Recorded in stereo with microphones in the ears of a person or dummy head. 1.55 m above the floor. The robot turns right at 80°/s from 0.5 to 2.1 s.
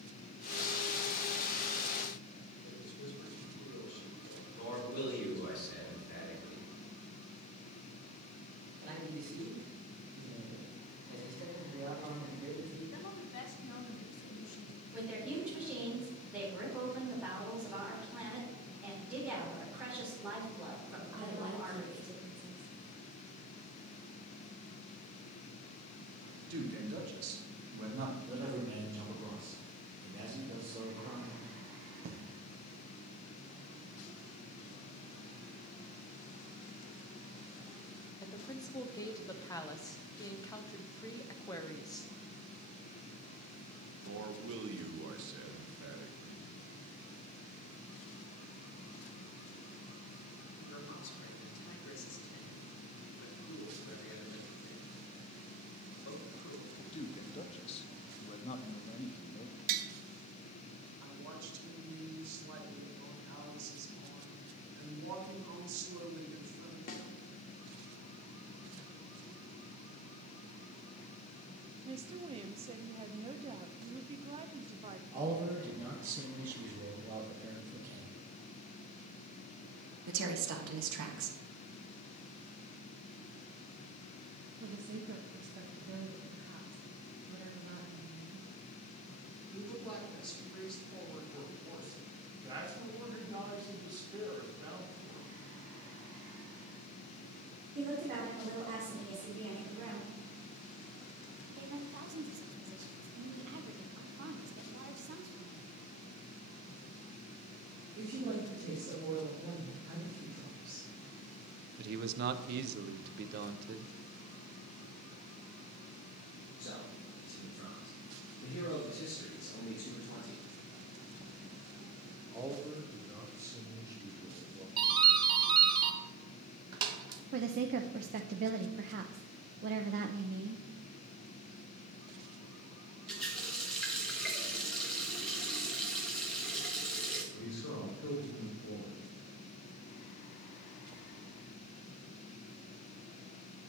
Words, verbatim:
Or will you, I said emphatically. Can I be deceived? Some of the best known of these solutions. With their huge machines, they rip open the bowels of our planet and dig out our precious lifeblood from vital arteries. Duke and Duchess, when not let every man jump across. Imagine those sort of crime. At the principal gate of the palace, he encountered three equerries. Or will you, I said emphatically. Remonstrate the tigress is ten, but rules very evidently. Duke and Duchess, who had not known anything more. I watched him lean slightly on Alice's arm and walking on slowly in front of him. Mister Williams said he had no doubt he would be glad to provide. Oliver did not seem as usual while preparing for King. Lettieri stopped in his tracks. For the sake of respectability of the house, whatever that means. Duke of Blackness raced forward for the horse. That's the one hundred dollars in despair is bound for. He looked about him a little absently as he re-entered the room. They have thousands of such positions, and in the aggregate, our farmers get large sums from them. If you like to taste the oil of lemon, I have a few drops. But he was not easily to be daunted. So, to the front. The hero of his history is only two for twenty. Oliver did not seem as usual. For the sake of respectability, perhaps, whatever that may mean. Please go, go to the forward.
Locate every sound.
2.6 s a man speaking: 70° left (ahead or behind), 5 m
4.5 s a man speaking: 50° left (ahead or behind), 4 m
8.8 s a man speaking: 55° right (ahead or behind), 3 m
12.9 s a woman speaking: 65° left (ahead or behind), 1.3 m
14.9 s a woman speaking: 10° right (ahead or behind), 4 m
21.1 s a woman speaking: 20° right (ahead or behind), 1.1 m
26.4 s a man speaking: 60° right (ahead or behind), 1.8 m
28.2 s a man speaking: 50° right (ahead or behind), 4 m
32.0 s an explosion: 55° right (ahead or behind), 0.7 m
38.2 s a woman speaking: 15° left (ahead or behind), 0.7 m
44.0 s a man speaking: 70° right (ahead or behind), 1.0 m
50.6 s a man speaking: 80° left, 2 m
56.8 s a man speaking: 35° left (ahead or behind), 0.6 m
59.7 s tapping: 45° right (ahead or behind), 0.8 m
61.0 s a woman speaking: 85° right, 3 m
66.9 s a snare drum: 45° left (ahead or behind), 0.9 m
71.8 s a woman speaking: 30° right (ahead or behind), 0.7 m
75.1 s a man speaking: 20° right (ahead or behind), 1.4 m
80.1 s a woman speaking: 70° right (ahead or behind), 1.6 m
84.6 s a woman speaking: 70° right (ahead or behind), 1.3 m
89.5 s a woman speaking: 5° left (ahead or behind), 3 m
91.3 s a man speaking: 25° right (ahead or behind), 3.5 m
97.8 s a woman speaking: 55° right (ahead or behind), 3.5 m
101.5 s a woman speaking: 60° right (ahead or behind), 1.4 m
108.0 s a woman speaking: 50° right (ahead or behind), 3 m
111.8 s a man speaking: 55° right (ahead or behind), 0.6 m
116.6 s a man speaking: 65° left (ahead or behind), 2.5 m
122.3 s a man speaking: 20° right (ahead or behind), 0.8 m
124.8 s a doorbell: 25° right (ahead or behind), 0.8 m
127.3 s a woman speaking: 50° right (ahead or behind), 0.5 m
133.1 s a running tap: centre (ahead or behind), 1.3 m
137.3 s a man speaking: 60° left (ahead or behind), 4.5 m